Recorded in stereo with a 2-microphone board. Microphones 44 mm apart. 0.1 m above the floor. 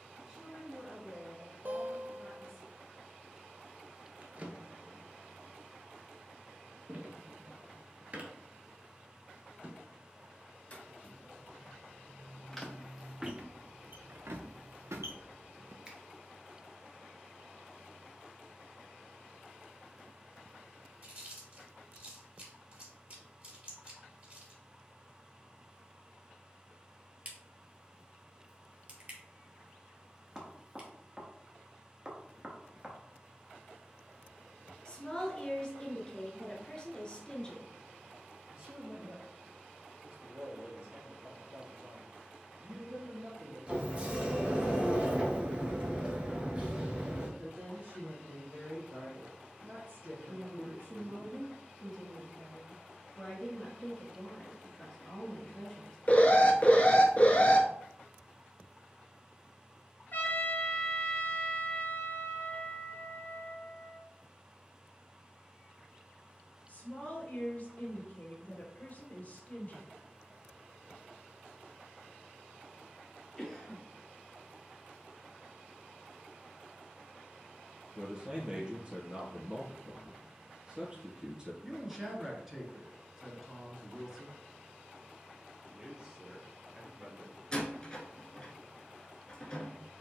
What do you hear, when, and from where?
0.2 s a woman speaking: 5° right (ahead or behind), 1.2 m
1.6 s a guitar: 50° right (ahead or behind), 0.6 m
4.2 s a drawer: 35° right (ahead or behind), 0.9 m
10.7 s footsteps: 25° left (ahead or behind), 1.9 m; by 15.8 s 70° right (ahead or behind), 1.2 m
15.8 s a finger snap: 20° right (ahead or behind), 1.5 m
21.0 s chewing: 35° right (ahead or behind), 2.5 m
27.2 s a crack: 35° right (ahead or behind), 1.4 m
30.4 s knocking: 20° right (ahead or behind), 1.1 m
34.9 s a woman speaking: 20° left (ahead or behind), 1.2 m
38.5 s a man speaking: 25° right (ahead or behind), 2.5 m
43.7 s a sliding door: 30° right (ahead or behind), 1.0 m
47.4 s a woman speaking: 45° right (ahead or behind), 2 m
50.3 s a woman speaking: 10° left (ahead or behind), 1.8 m
56.1 s an alarm: 30° left (ahead or behind), 0.8 m
60.1 s a trumpet: 45° left (ahead or behind), 1.1 m
66.7 s a woman speaking: 40° left (ahead or behind), 1.7 m
73.4 s a cough: centre (ahead or behind), 2.0 m
78.0 s a man speaking: 25° right (ahead or behind), 2 m
81.6 s a man speaking: 10° right (ahead or behind), 1.3 m
85.7 s a man speaking: 20° right (ahead or behind), 1.3 m
87.5 s a door slam: 20° left (ahead or behind), 1.0 m